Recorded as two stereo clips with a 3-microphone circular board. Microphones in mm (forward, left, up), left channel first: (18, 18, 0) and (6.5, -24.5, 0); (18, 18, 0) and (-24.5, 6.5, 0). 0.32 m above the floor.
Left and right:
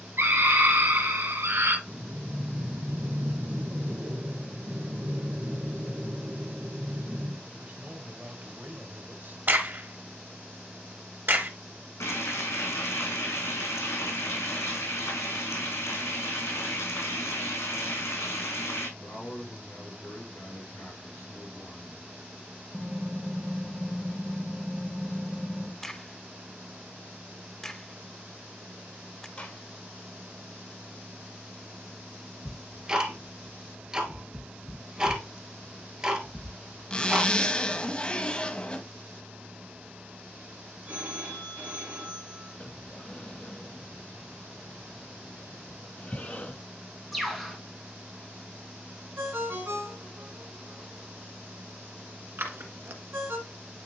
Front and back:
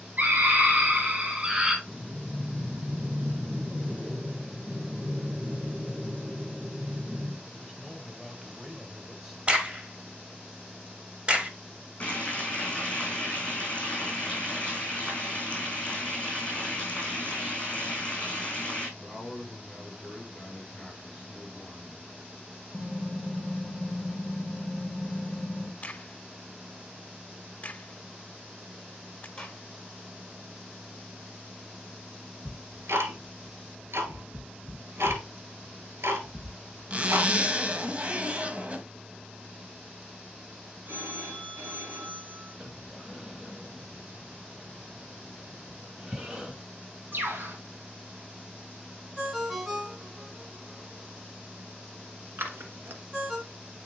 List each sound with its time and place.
0.2 s a scream: 120° right, 2 m; by 1.8 s 90° right, 2.5 m
1.9 s breathing: 115° right, 1.8 m
7.5 s a man speaking: 90° right, 1.8 m
9.5 s a crack: 110° right, 1.4 m
12.0 s frying: 80° left, 4 m
19.0 s a man speaking: 90° left, 5.5 m
22.7 s typing on a keyboard: 5° left, 0.9 m
25.8 s a crack: 5° left, 0.7 m
29.4 s a gunshot: 75° left, 1.6 m
32.5 s ticking: 175° right, 1.5 m
36.9 s a zipper: 140° left, 1.2 m
40.9 s a phone ringing: 150° right, 2.5 m
42.6 s breathing: 125° left, 1.3 m
47.1 s a bird: 170° left, 2 m
49.2 s a ringtone: 85° right, 1.6 m
52.4 s scissors: 135° right, 1.4 m